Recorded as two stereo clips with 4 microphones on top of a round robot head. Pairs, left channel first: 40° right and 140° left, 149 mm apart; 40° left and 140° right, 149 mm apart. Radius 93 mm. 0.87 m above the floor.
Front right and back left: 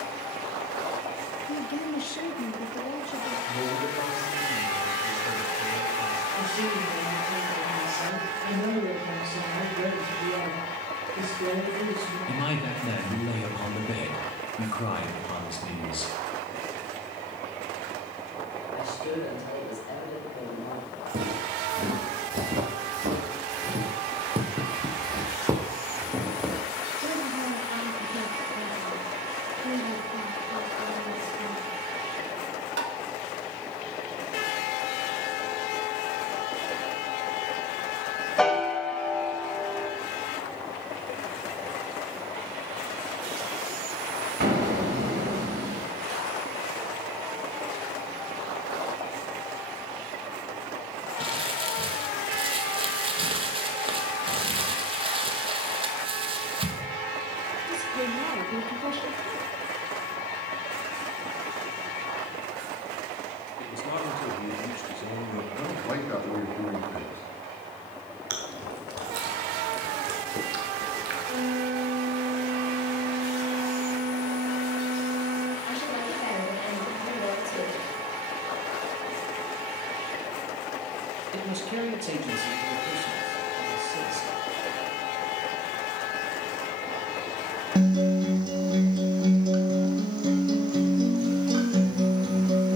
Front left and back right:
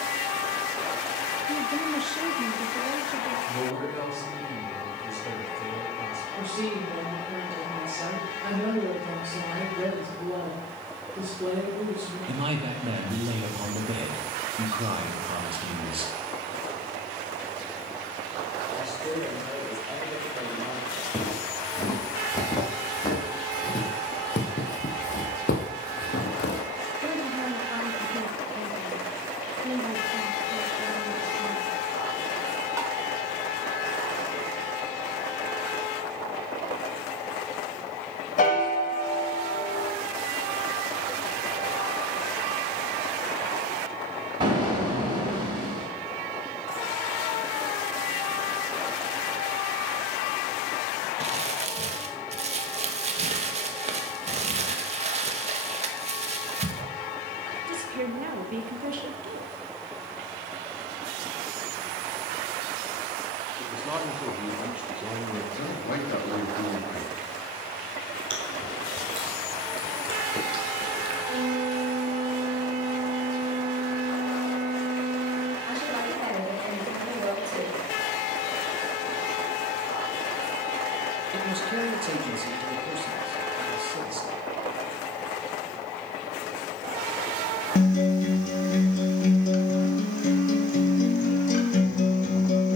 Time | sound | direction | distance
1.5 | a woman speaking | 25° right | 0.8 m
3.5 | a man speaking | 35° right | 4 m
6.4 | a woman speaking | 140° left | 2.5 m
12.3 | a man speaking | 90° right | 1.8 m
18.7 | a man speaking | 55° right | 4 m
21.1 | footsteps | 115° left | 3.5 m
27.0 | a woman speaking | 150° left | 1.4 m
32.8 | tapping | 150° left | 0.8 m
38.4 | a piano | 45° left | 1.4 m
44.4 | an explosion | 155° left | 4.5 m
51.2 | crumpling | 175° right | 1.1 m
57.7 | a woman speaking | 155° right | 1.5 m
63.6 | a man speaking | 60° right | 1.4 m
65.5 | a man speaking | 35° left | 2.5 m
68.3 | chewing | 160° left | 1.5 m
71.3 | a flute | straight behind | 0.8 m
75.7 | a woman speaking | 80° right | 3 m
81.3 | a man speaking | 175° left | 1.7 m
87.8 | a guitar | 80° left | 0.8 m